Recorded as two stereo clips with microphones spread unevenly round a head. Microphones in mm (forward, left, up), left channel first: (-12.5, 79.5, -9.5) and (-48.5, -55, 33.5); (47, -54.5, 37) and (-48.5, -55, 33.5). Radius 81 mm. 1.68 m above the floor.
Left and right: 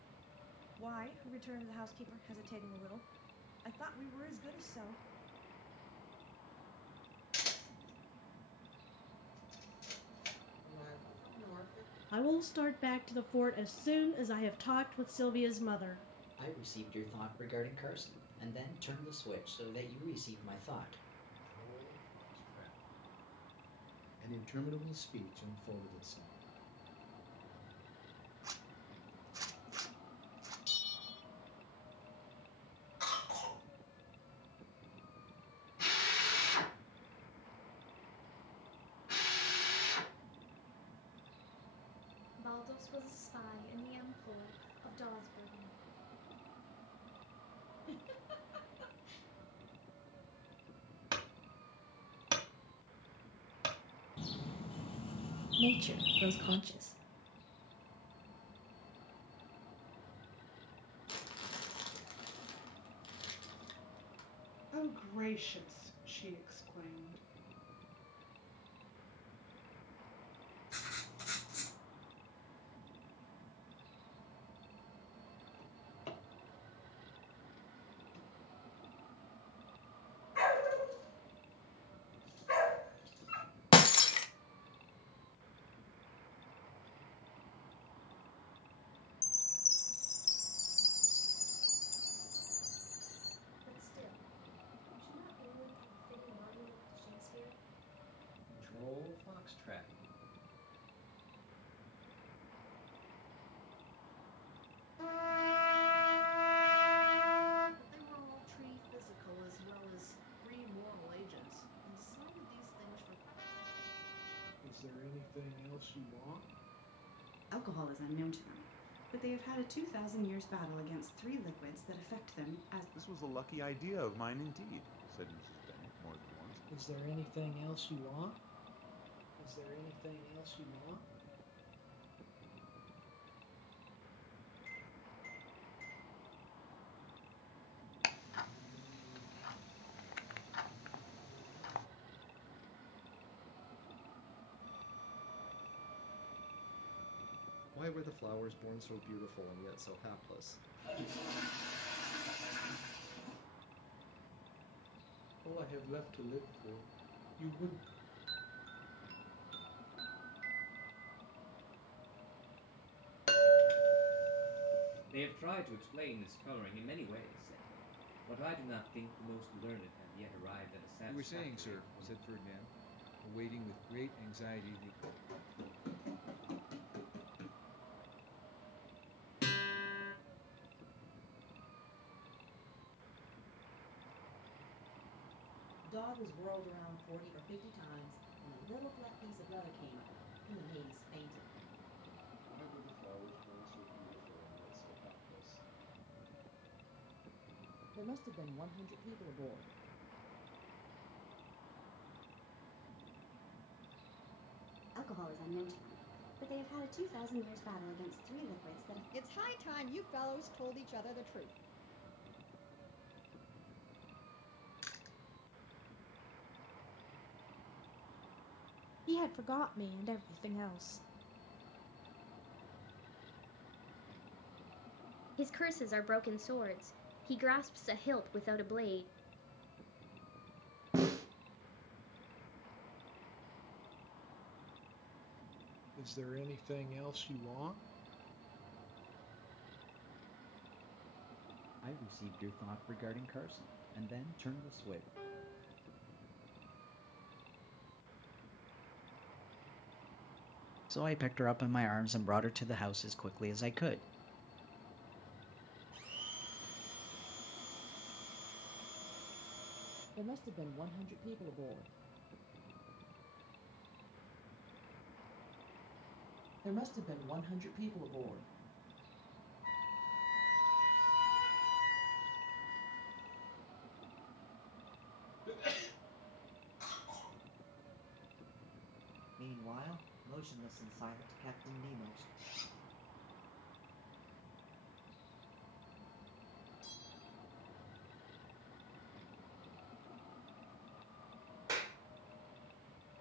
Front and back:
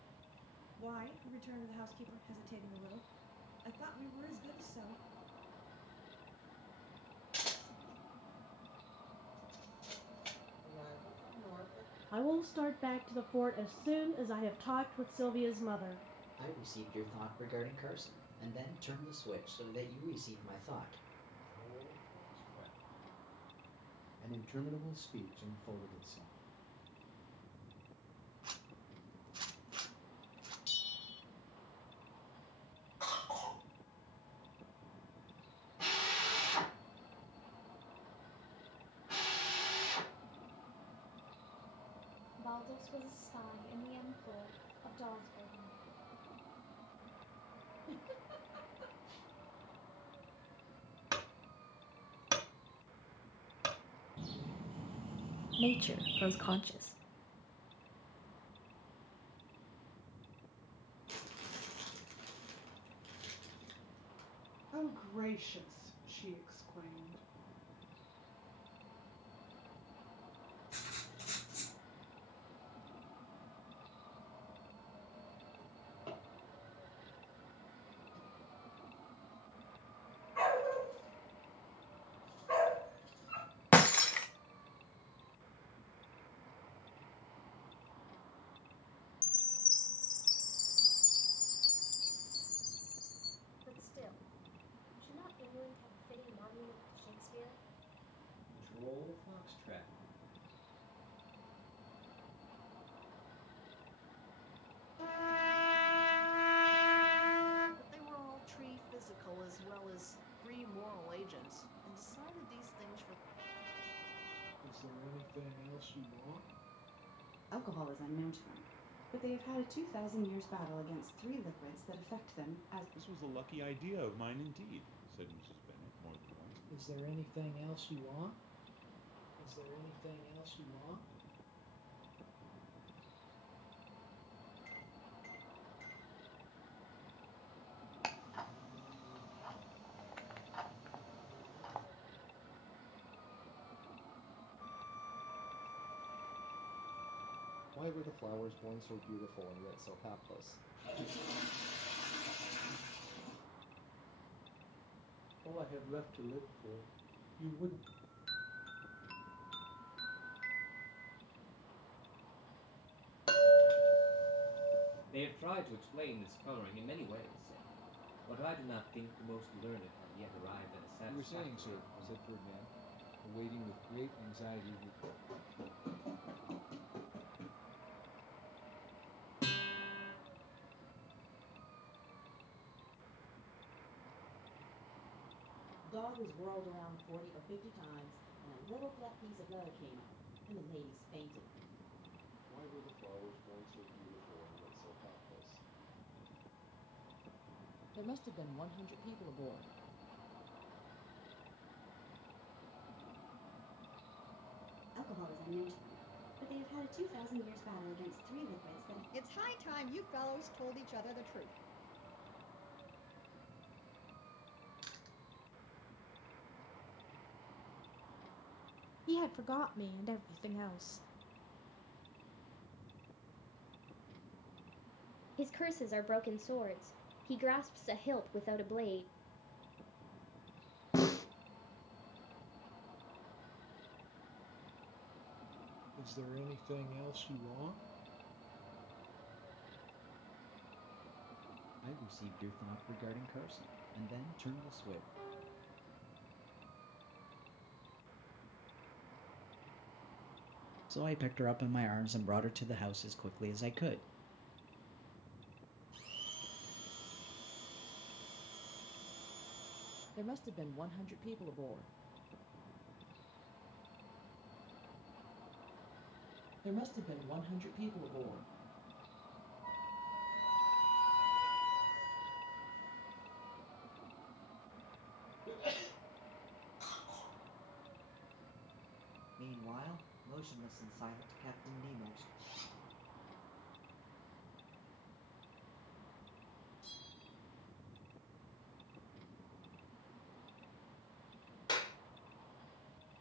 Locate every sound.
0.8 s a woman speaking: 170° left, 2.5 m
7.3 s a camera shutter: 80° left, 4 m
10.6 s a woman speaking: 90° left, 4.5 m
12.1 s a woman speaking: 100° left, 0.7 m
16.4 s a man speaking: 125° left, 3.5 m
21.3 s a man speaking: 55° left, 4 m
24.2 s a man speaking: 80° left, 2.5 m
28.4 s a zipper: 150° right, 1.2 m
30.7 s a bell: 30° left, 0.6 m
33.0 s a cough: 75° left, 4 m
35.8 s a drill: 90° left, 4.5 m
42.4 s a woman speaking: 55° left, 2 m
47.9 s a giggle: 115° left, 3 m
51.1 s a clunk: 135° right, 2 m
54.2 s a bird: 130° left, 0.6 m
55.6 s a woman speaking: 70° right, 1.4 m
61.1 s crumpling: 130° left, 2 m
64.7 s a woman speaking: 110° left, 3 m
70.7 s writing: 40° left, 3.5 m
75.6 s a drawer: 120° left, 2.5 m
80.3 s a dog barking: 75° left, 4.5 m
83.7 s breaking glass: 35° left, 0.8 m
89.2 s a chime: 10° right, 0.6 m
93.6 s a woman speaking: 70° right, 2.0 m
98.5 s a man speaking: 170° left, 3.5 m
105.0 s a trumpet: 5° left, 1.7 m
107.8 s a woman speaking: 90° right, 1.4 m
113.3 s a trumpet: 145° left, 2 m
114.6 s a man speaking: 150° left, 3 m
117.5 s a woman speaking: 70° left, 2.5 m
123.0 s a man speaking: 145° left, 1.0 m
126.7 s a man speaking: 125° left, 1.4 m
129.4 s a man speaking: 30° left, 2.5 m
134.7 s a microwave: 15° left, 3 m
138.0 s ticking: 85° left, 0.7 m
144.6 s a flute: 60° right, 1.6 m
147.8 s a man speaking: 60° left, 1.3 m
150.8 s a toilet flushing: straight ahead, 2.5 m
155.4 s a man speaking: 105° left, 2 m
157.9 s a chime: 85° right, 1.5 m
163.3 s a chime: 30° left, 1.2 m
165.1 s a man speaking: 30° left, 3 m
171.1 s a man speaking: 55° left, 1.0 m
175.0 s running footsteps: 65° left, 4.5 m; by 177.6 s 75° left, 3 m
179.4 s a guitar: 70° left, 3.5 m
185.8 s a woman speaking: 100° left, 3 m
192.5 s a man speaking: 80° left, 4 m
198.0 s a woman speaking: 40° right, 0.8 m
204.9 s a woman speaking: 145° left, 1.8 m
209.1 s a woman speaking: 15° left, 0.7 m
214.8 s chewing: 160° left, 0.7 m
219.1 s a woman speaking: straight ahead, 0.7 m
225.4 s a woman speaking: 35° left, 0.7 m
230.9 s a snare drum: 50° right, 0.7 m
236.0 s a man speaking: 170° left, 1.0 m
241.8 s a man speaking: straight behind, 0.7 m
245.2 s a piano: 155° left, 2 m
250.9 s a man speaking: 170° left, 0.7 m
255.9 s a blender: 165° right, 2 m
260.2 s a woman speaking: 90° right, 0.7 m
266.6 s a woman speaking: 175° right, 2.5 m
269.6 s a flute: 75° left, 3 m
275.5 s a sneeze: 60° left, 3 m
276.8 s a cough: 25° left, 3 m
279.4 s a man speaking: 155° right, 1.6 m
282.4 s a zipper: 100° left, 4 m
286.8 s a bell: 50° left, 3.5 m
291.7 s a clap: 40° right, 1.8 m